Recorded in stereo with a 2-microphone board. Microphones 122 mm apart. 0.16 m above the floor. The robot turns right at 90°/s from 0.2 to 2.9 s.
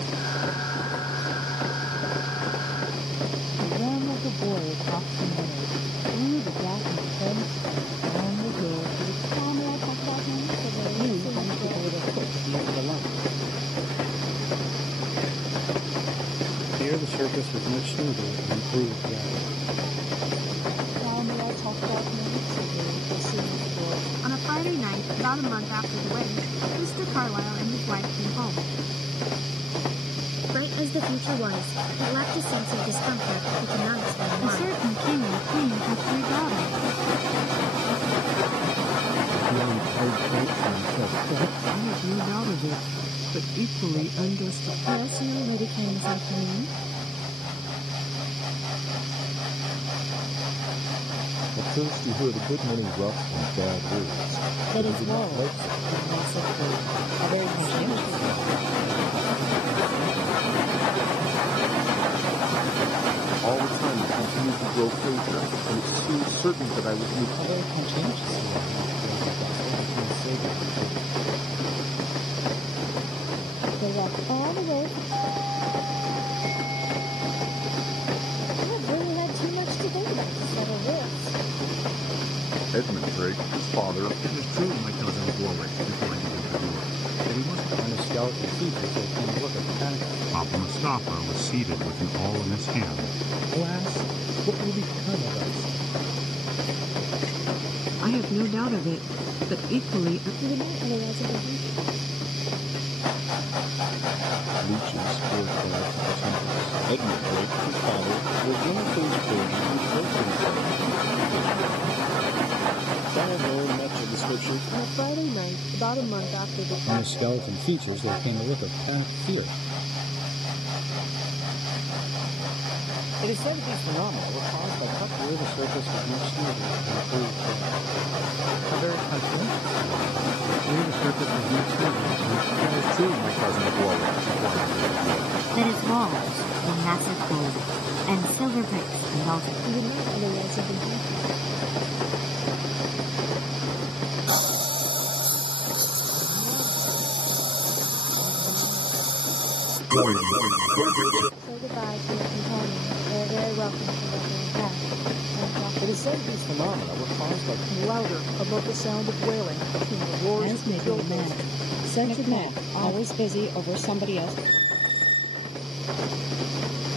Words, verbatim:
The young of the boy across the meadow threw the gap in the fence and down the hill to the town. May I talk about him? You want to go with a foot at the end of the line. Here the surface is much smoother and improved gravel. Now may I talk about him? On a Friday night, about a month after the wedding, Mister Carlyle and his wife came home. Bright as the future was, it lacked a sense of discomfort he could not explain why. A certain king or queen has three daughters. I have no doubt of it, but equally unjust. Yes, your lady came this afternoon. At first you heard a good many rough and bad words. But as well, a very conscientious all the time it continued to grow colder, and it seemed certain that I would meet a very conscientious They walked all the way. I've really had too much to think about to settle this. Edmund Drake, his father. It was true my cousin was Warwick before he entered the door. But he wasn't on a skeleton feature, so he couldn't look at the panic. Papa Mustafa was seated with an awl in his hand. Alas, what will become of us? I have no doubt of it, but equally... We might otherwise have been leeches were clad to the temples. Edmund Drake, his father, was one of those boys who close himself. I don't know much of the scriptures. On a Friday night, about a month after the... On the skeleton features, there came a look of panic fear. It is said that these phenomena were caused by cut where the surface was much smoother and improved. How very conscientious. Where the surface was much smoother and improved. That is true, my cousin of Warwick. That his walls were massive gold and silver bricks and altars. You would not otherwise have been happy. Say goodbye to your companions. They are very welcome to what they have. It is said these phenomena were caused by louder above the sound of wailing between the roars as may be imagined. Such a man, always busy over somebody else.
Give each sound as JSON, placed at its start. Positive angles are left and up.
{"t": 3.6, "sound": "a woman speaking", "side_deg": 20}
{"t": 9.3, "sound": "a woman speaking", "side_deg": 65}
{"t": 10.8, "sound": "a man speaking", "side_deg": -55}
{"t": 16.8, "sound": "a man speaking", "side_deg": 0}
{"t": 21.0, "sound": "a woman speaking", "side_deg": -60}
{"t": 24.2, "sound": "a woman speaking", "side_deg": -25}
{"t": 30.5, "sound": "a woman speaking", "side_deg": -35}
{"t": 34.4, "sound": "a woman speaking", "side_deg": 5}
{"t": 39.3, "sound": "a man speaking", "side_deg": -60}
{"t": 41.7, "sound": "a woman speaking", "side_deg": -25}
{"t": 44.9, "sound": "a woman speaking", "side_deg": -45}
{"t": 51.6, "sound": "a man speaking", "side_deg": -30}
{"t": 54.7, "sound": "a woman speaking", "side_deg": 65}
{"t": 57.2, "sound": "a man speaking", "side_deg": -60}
{"t": 63.4, "sound": "a man speaking", "side_deg": 15}
{"t": 67.4, "sound": "a man speaking", "side_deg": -70}
{"t": 73.8, "sound": "a woman speaking", "side_deg": 80}
{"t": 75.1, "sound": "a doorbell", "side_deg": -25}
{"t": 78.6, "sound": "a woman speaking", "side_deg": 70}
{"t": 82.7, "sound": "a man speaking", "side_deg": 20}
{"t": 84.2, "sound": "a man speaking", "side_deg": -20}
{"t": 87.8, "sound": "a man speaking", "side_deg": -10}
{"t": 90.3, "sound": "a man speaking", "side_deg": -5}
{"t": 93.5, "sound": "a man speaking", "side_deg": -10}
{"t": 98.0, "sound": "a woman speaking", "side_deg": -10}
{"t": 100.4, "sound": "a woman speaking", "side_deg": -55}
{"t": 104.6, "sound": "a man speaking", "side_deg": 60}
{"t": 106.9, "sound": "a man speaking", "side_deg": 65}
{"t": 113.1, "sound": "a man speaking", "side_deg": 55}
{"t": 114.7, "sound": "a woman speaking", "side_deg": 45}
{"t": 116.9, "sound": "a man speaking", "side_deg": -55}
{"t": 123.2, "sound": "a man speaking", "side_deg": -65}
{"t": 125.2, "sound": "a man speaking", "side_deg": 50}
{"t": 128.7, "sound": "a man speaking", "side_deg": 30}
{"t": 130.7, "sound": "a man speaking", "side_deg": 5}
{"t": 132.6, "sound": "a man speaking", "side_deg": -25}
{"t": 135.6, "sound": "a woman speaking", "side_deg": -10}
{"t": 139.7, "sound": "a woman speaking", "side_deg": -50}
{"t": 144.3, "sound": "breathing", "side_deg": -45}
{"t": 149.9, "sound": "an alarm", "side_deg": -20}
{"t": 151.4, "sound": "a woman speaking", "side_deg": 20}
{"t": 155.8, "sound": "a man speaking", "side_deg": -30}
{"t": 157.7, "sound": "a woman speaking", "side_deg": 5}
{"t": 160.4, "sound": "a woman speaking", "side_deg": 75}
{"t": 162.1, "sound": "a woman speaking", "side_deg": 65}
{"t": 164.4, "sound": "a squeak", "side_deg": -65}